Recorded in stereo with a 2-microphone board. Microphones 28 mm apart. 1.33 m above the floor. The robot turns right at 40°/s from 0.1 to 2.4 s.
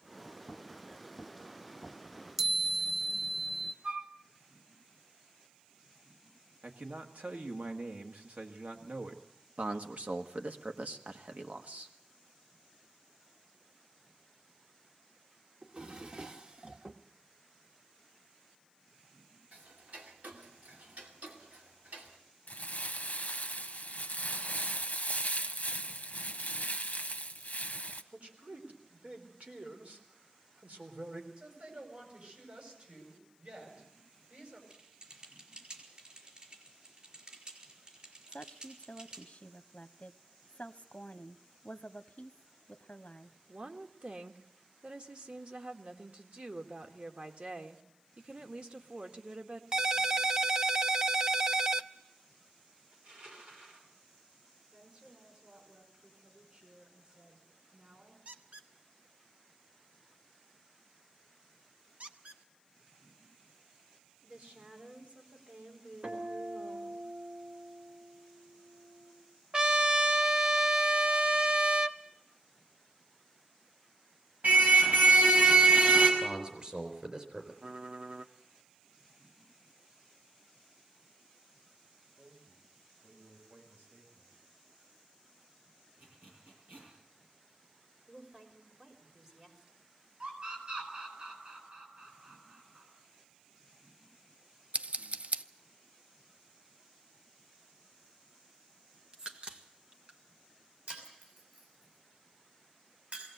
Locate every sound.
2.4 s a chime: 10° right (ahead or behind), 0.9 m; by 3.7 s 15° right (ahead or behind), 0.9 m
3.8 s a flute: 85° right, 1.8 m
6.6 s a man speaking: 75° right (ahead or behind), 1.8 m
9.6 s a man speaking: 60° right (ahead or behind), 1.5 m
15.6 s a drawer: 35° right (ahead or behind), 1.1 m
19.5 s ticking: 85° right, 2.5 m
22.5 s crumpling: 65° left (ahead or behind), 1.1 m
28.1 s a man speaking: 65° right (ahead or behind), 4 m
31.4 s a woman speaking: 60° right (ahead or behind), 7.5 m
34.7 s typing on a keyboard: 35° right (ahead or behind), 4.5 m
38.3 s a woman speaking: 55° left (ahead or behind), 0.8 m
43.5 s a woman speaking: 50° right (ahead or behind), 1.6 m
49.7 s a ringtone: 20° right (ahead or behind), 0.6 m
52.9 s crushing: 55° right (ahead or behind), 4.5 m
54.7 s a woman speaking: 40° right (ahead or behind), 5.5 m
58.2 s a squeak: 50° right (ahead or behind), 1.1 m
64.2 s a woman speaking: 60° right (ahead or behind), 4 m
66.0 s a guitar: 55° right (ahead or behind), 3.5 m
69.5 s a trumpet: 35° right (ahead or behind), 0.9 m
74.4 s a car horn: 70° right (ahead or behind), 5 m
76.2 s a man speaking: 35° right (ahead or behind), 4 m
77.6 s typing on a keyboard: 45° right (ahead or behind), 1.0 m
82.2 s a man speaking: 90° right, 7 m
86.0 s a zipper: 75° right (ahead or behind), 9.5 m
88.1 s a woman speaking: 25° right (ahead or behind), 3.5 m
90.2 s a scream: 45° right (ahead or behind), 8 m
94.7 s scissors: 55° right (ahead or behind), 0.5 m
99.1 s a crack: 40° right (ahead or behind), 1.7 m
100.9 s breaking glass: 60° right (ahead or behind), 6 m